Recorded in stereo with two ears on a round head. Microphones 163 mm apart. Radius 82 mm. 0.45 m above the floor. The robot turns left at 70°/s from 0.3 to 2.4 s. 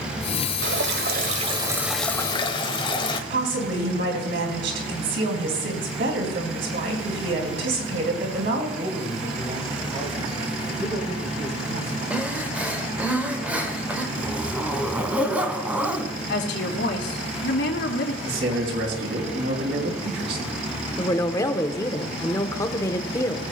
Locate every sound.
0.6 s dripping: 85° right, 1.2 m; by 3.2 s 150° left, 1.2 m
3.3 s a woman speaking: 70° right (ahead or behind), 3.5 m
8.8 s a man speaking: 35° right (ahead or behind), 2.5 m
12.1 s breathing: 10° right (ahead or behind), 1.9 m
14.2 s a zipper: 10° right (ahead or behind), 1.2 m
16.3 s a woman speaking: 75° left (ahead or behind), 3.5 m
18.2 s a man speaking: 65° right (ahead or behind), 3 m
21.0 s a woman speaking: 20° left (ahead or behind), 0.9 m